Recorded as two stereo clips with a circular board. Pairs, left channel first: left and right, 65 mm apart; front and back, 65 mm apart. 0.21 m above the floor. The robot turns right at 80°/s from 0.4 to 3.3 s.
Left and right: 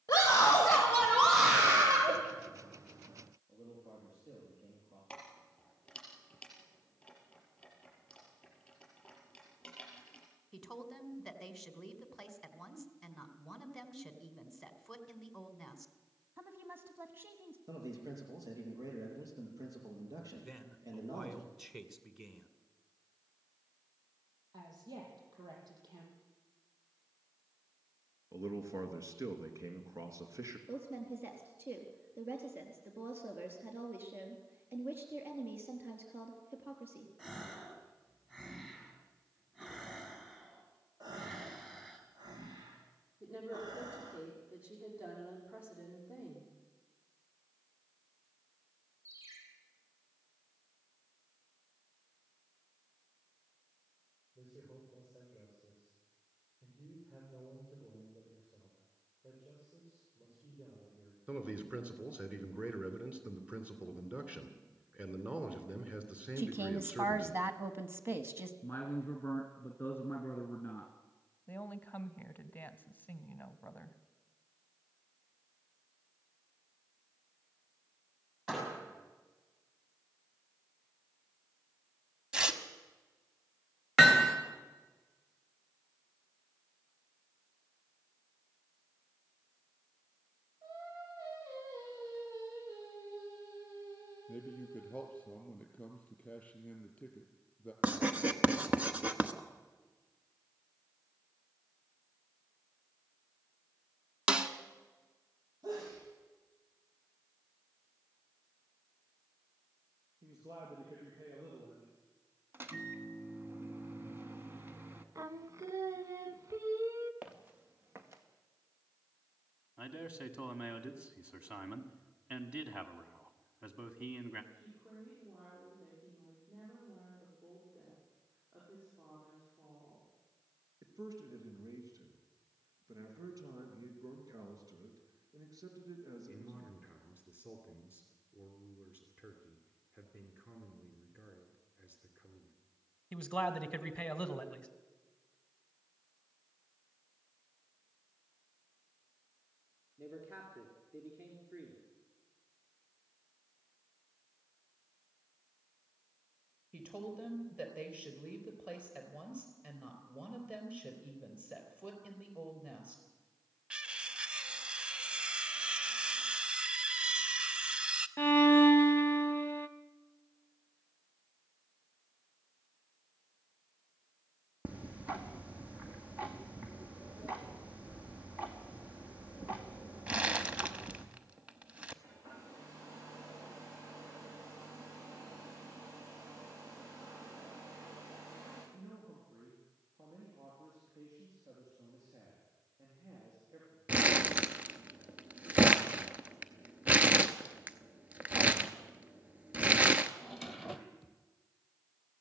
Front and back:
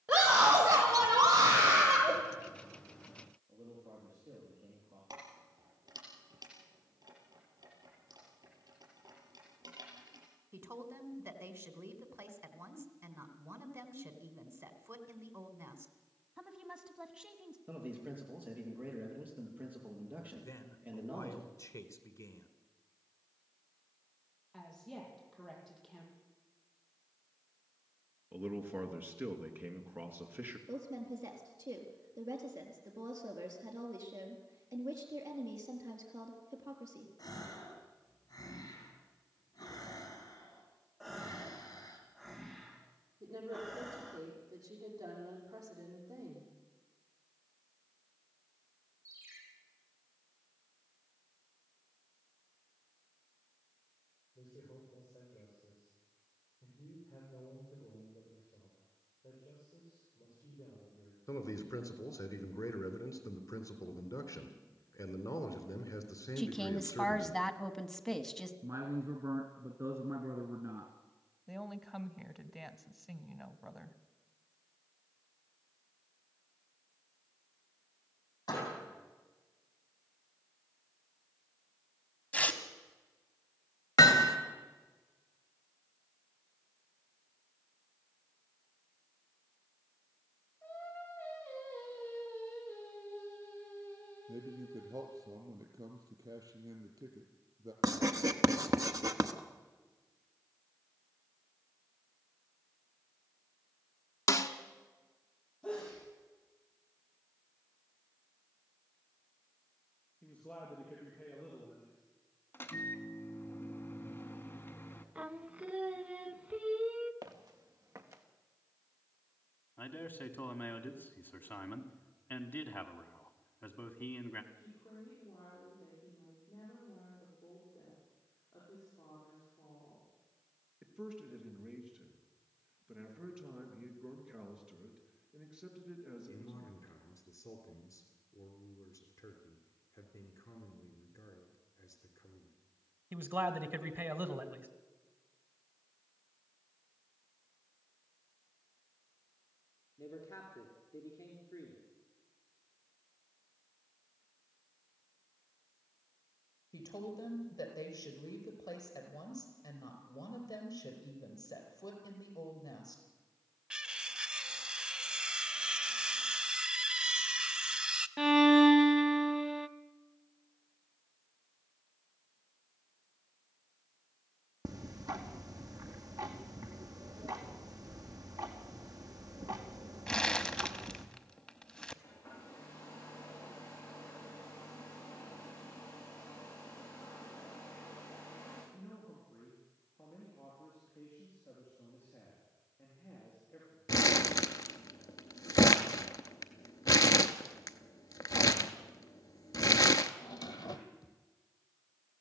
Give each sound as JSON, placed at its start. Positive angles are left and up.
{"t": 0.1, "sound": "a scream", "azimuth_deg": 105, "distance_m": 8.0}
{"t": 3.5, "sound": "a man speaking", "azimuth_deg": -140, "distance_m": 6.0}
{"t": 5.1, "sound": "keys jangling", "azimuth_deg": 165, "distance_m": 4.5}
{"t": 10.5, "sound": "a woman speaking", "azimuth_deg": 170, "distance_m": 1.9}
{"t": 16.4, "sound": "a woman speaking", "azimuth_deg": -115, "distance_m": 1.4}
{"t": 17.7, "sound": "a man speaking", "azimuth_deg": -120, "distance_m": 4.5}
{"t": 20.4, "sound": "a man speaking", "azimuth_deg": -5, "distance_m": 1.6}
{"t": 24.5, "sound": "a woman speaking", "azimuth_deg": -90, "distance_m": 7.0}
{"t": 28.3, "sound": "a man speaking", "azimuth_deg": -125, "distance_m": 2.5}
{"t": 30.7, "sound": "a woman speaking", "azimuth_deg": -150, "distance_m": 3.5}
{"t": 37.2, "sound": "a gasp", "azimuth_deg": -5, "distance_m": 3.5}
{"t": 41.0, "sound": "a gasp", "azimuth_deg": -95, "distance_m": 3.5}
{"t": 43.2, "sound": "a woman speaking", "azimuth_deg": -160, "distance_m": 8.0}
{"t": 49.0, "sound": "a ringtone", "azimuth_deg": -135, "distance_m": 4.5}
{"t": 54.4, "sound": "a man speaking", "azimuth_deg": -25, "distance_m": 7.5}
{"t": 61.3, "sound": "a man speaking", "azimuth_deg": -20, "distance_m": 2.5}
{"t": 66.4, "sound": "a woman speaking", "azimuth_deg": -80, "distance_m": 1.4}
{"t": 68.6, "sound": "a man speaking", "azimuth_deg": 145, "distance_m": 1.8}
{"t": 71.5, "sound": "a woman speaking", "azimuth_deg": 95, "distance_m": 1.1}
{"t": 78.5, "sound": "a door slam", "azimuth_deg": -15, "distance_m": 7.5}
{"t": 82.3, "sound": "tearing paper", "azimuth_deg": -30, "distance_m": 1.4}
{"t": 84.0, "sound": "hammering", "azimuth_deg": -10, "distance_m": 2.5}
{"t": 90.6, "sound": "singing", "azimuth_deg": -65, "distance_m": 8.5}
{"t": 94.3, "sound": "a man speaking", "azimuth_deg": 160, "distance_m": 3.5}
{"t": 97.8, "sound": "writing", "azimuth_deg": -155, "distance_m": 1.1}
{"t": 104.3, "sound": "a snare drum", "azimuth_deg": -20, "distance_m": 1.2}
{"t": 105.6, "sound": "a sneeze", "azimuth_deg": -80, "distance_m": 6.5}
{"t": 110.2, "sound": "a man speaking", "azimuth_deg": -70, "distance_m": 5.5}
{"t": 112.5, "sound": "a microwave", "azimuth_deg": -45, "distance_m": 1.3}
{"t": 115.2, "sound": "singing", "azimuth_deg": -115, "distance_m": 0.9}
{"t": 117.2, "sound": "footsteps", "azimuth_deg": -165, "distance_m": 2.5}
{"t": 119.8, "sound": "a man speaking", "azimuth_deg": -35, "distance_m": 1.5}
{"t": 124.5, "sound": "a woman speaking", "azimuth_deg": -35, "distance_m": 8.5}
{"t": 130.8, "sound": "a man speaking", "azimuth_deg": -105, "distance_m": 4.0}
{"t": 136.3, "sound": "a man speaking", "azimuth_deg": -25, "distance_m": 2.5}
{"t": 143.1, "sound": "a man speaking", "azimuth_deg": 155, "distance_m": 1.4}
{"t": 150.0, "sound": "a man speaking", "azimuth_deg": -35, "distance_m": 3.0}
{"t": 156.7, "sound": "a woman speaking", "azimuth_deg": -20, "distance_m": 4.5}
{"t": 163.7, "sound": "cutlery clinking", "azimuth_deg": -130, "distance_m": 0.5}
{"t": 168.2, "sound": "a violin", "azimuth_deg": 105, "distance_m": 0.7}
{"t": 174.7, "sound": "ticking", "azimuth_deg": -160, "distance_m": 1.9}
{"t": 180.1, "sound": "crumpling", "azimuth_deg": -60, "distance_m": 0.9}
{"t": 182.0, "sound": "a hair dryer", "azimuth_deg": -55, "distance_m": 9.0}
{"t": 188.7, "sound": "a man speaking", "azimuth_deg": -55, "distance_m": 5.5}
{"t": 193.9, "sound": "crumpling", "azimuth_deg": -25, "distance_m": 0.8}
{"t": 200.2, "sound": "a drawer", "azimuth_deg": -5, "distance_m": 1.7}